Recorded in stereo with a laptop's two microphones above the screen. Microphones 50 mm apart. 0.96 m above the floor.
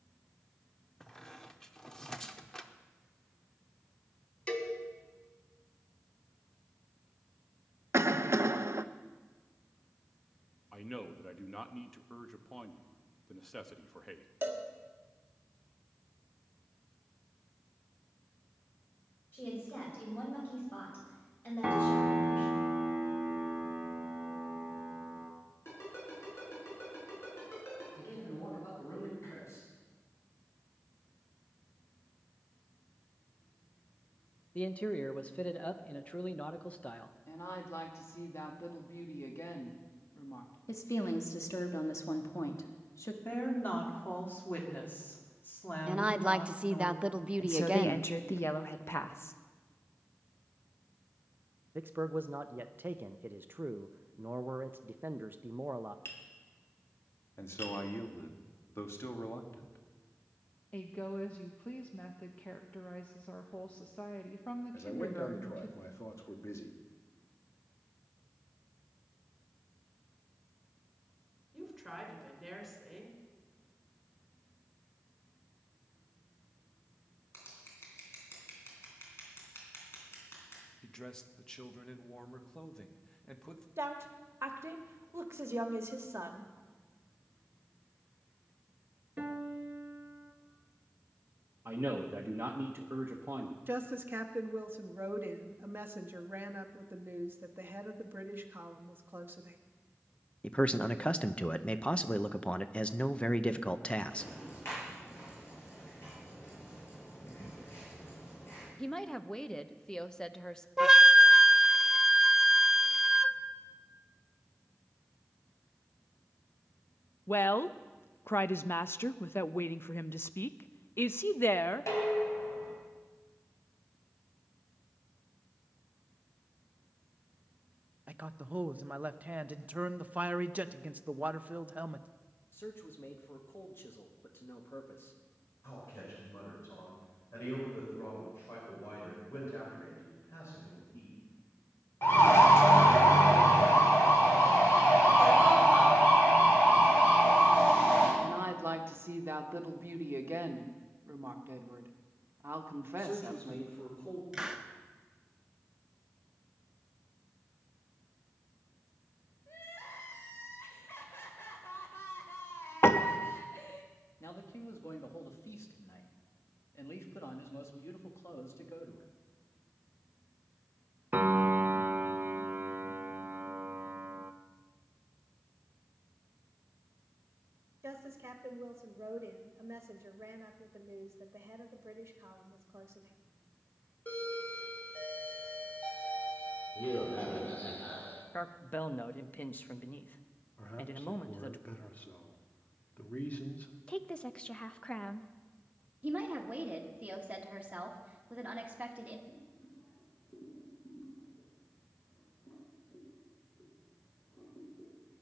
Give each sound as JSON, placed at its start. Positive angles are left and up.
{"t": 1.0, "sound": "a squeak", "side_deg": 15, "distance_m": 0.7}
{"t": 4.5, "sound": "a cowbell", "side_deg": 25, "distance_m": 1.5}
{"t": 7.9, "sound": "a cough", "side_deg": -65, "distance_m": 0.6}
{"t": 10.7, "sound": "a man speaking", "side_deg": 5, "distance_m": 1.2}
{"t": 14.4, "sound": "a cowbell", "side_deg": -45, "distance_m": 2.0}
{"t": 19.3, "sound": "a woman speaking", "side_deg": 40, "distance_m": 5.5}
{"t": 21.6, "sound": "a piano", "side_deg": -10, "distance_m": 1.2}
{"t": 25.6, "sound": "a ringtone", "side_deg": 65, "distance_m": 6.5}
{"t": 27.9, "sound": "a man speaking", "side_deg": 75, "distance_m": 7.0}
{"t": 34.5, "sound": "a man speaking", "side_deg": 25, "distance_m": 0.8}
{"t": 37.3, "sound": "a woman speaking", "side_deg": 65, "distance_m": 1.4}
{"t": 40.7, "sound": "a woman speaking", "side_deg": 75, "distance_m": 1.4}
{"t": 43.2, "sound": "a woman speaking", "side_deg": 45, "distance_m": 2.5}
{"t": 45.9, "sound": "a woman speaking", "side_deg": -25, "distance_m": 0.6}
{"t": 47.4, "sound": "a woman speaking", "side_deg": 55, "distance_m": 0.8}
{"t": 51.8, "sound": "a man speaking", "side_deg": -45, "distance_m": 0.6}
{"t": 56.0, "sound": "tapping", "side_deg": 60, "distance_m": 2.0}
{"t": 57.4, "sound": "a man speaking", "side_deg": 60, "distance_m": 1.3}
{"t": 60.7, "sound": "a woman speaking", "side_deg": 30, "distance_m": 0.7}
{"t": 64.7, "sound": "a man speaking", "side_deg": 70, "distance_m": 1.5}
{"t": 71.5, "sound": "a woman speaking", "side_deg": 0, "distance_m": 3.0}
{"t": 77.3, "sound": "scissors", "side_deg": 55, "distance_m": 3.5}
{"t": 80.8, "sound": "a man speaking", "side_deg": 10, "distance_m": 1.3}
{"t": 83.8, "sound": "a woman speaking", "side_deg": -65, "distance_m": 1.7}
{"t": 89.2, "sound": "a piano", "side_deg": -25, "distance_m": 2.0}
{"t": 91.7, "sound": "a man speaking", "side_deg": -50, "distance_m": 1.0}
{"t": 93.7, "sound": "a woman speaking", "side_deg": -45, "distance_m": 1.4}
{"t": 100.4, "sound": "a man speaking", "side_deg": 20, "distance_m": 0.6}
{"t": 104.1, "sound": "ticking", "side_deg": 50, "distance_m": 8.0}
{"t": 108.8, "sound": "a woman speaking", "side_deg": 10, "distance_m": 0.7}
{"t": 110.8, "sound": "a flute", "side_deg": -5, "distance_m": 0.6}
{"t": 117.3, "sound": "a woman speaking", "side_deg": 50, "distance_m": 0.5}
{"t": 121.9, "sound": "dishes clattering", "side_deg": 75, "distance_m": 4.5}
{"t": 128.1, "sound": "a man speaking", "side_deg": -35, "distance_m": 0.7}
{"t": 132.5, "sound": "a man speaking", "side_deg": 50, "distance_m": 1.5}
{"t": 135.6, "sound": "a man speaking", "side_deg": 70, "distance_m": 5.0}
{"t": 142.0, "sound": "a siren", "side_deg": 50, "distance_m": 3.0}
{"t": 148.2, "sound": "a woman speaking", "side_deg": -50, "distance_m": 1.1}
{"t": 153.0, "sound": "a man speaking", "side_deg": 30, "distance_m": 8.5}
{"t": 154.3, "sound": "a hiss", "side_deg": -10, "distance_m": 0.8}
{"t": 159.5, "sound": "crying", "side_deg": 60, "distance_m": 1.6}
{"t": 162.8, "sound": "a piano", "side_deg": 50, "distance_m": 0.9}
{"t": 164.2, "sound": "a man speaking", "side_deg": 65, "distance_m": 1.7}
{"t": 171.1, "sound": "a piano", "side_deg": -40, "distance_m": 0.6}
{"t": 177.8, "sound": "a woman speaking", "side_deg": -65, "distance_m": 1.3}
{"t": 184.1, "sound": "a doorbell", "side_deg": 35, "distance_m": 3.0}
{"t": 188.3, "sound": "a man speaking", "side_deg": 35, "distance_m": 0.9}
{"t": 190.6, "sound": "a man speaking", "side_deg": 30, "distance_m": 1.7}
{"t": 193.9, "sound": "a woman speaking", "side_deg": 20, "distance_m": 0.8}
{"t": 196.0, "sound": "a woman speaking", "side_deg": -30, "distance_m": 1.1}
{"t": 199.3, "sound": "boiling", "side_deg": 45, "distance_m": 5.0}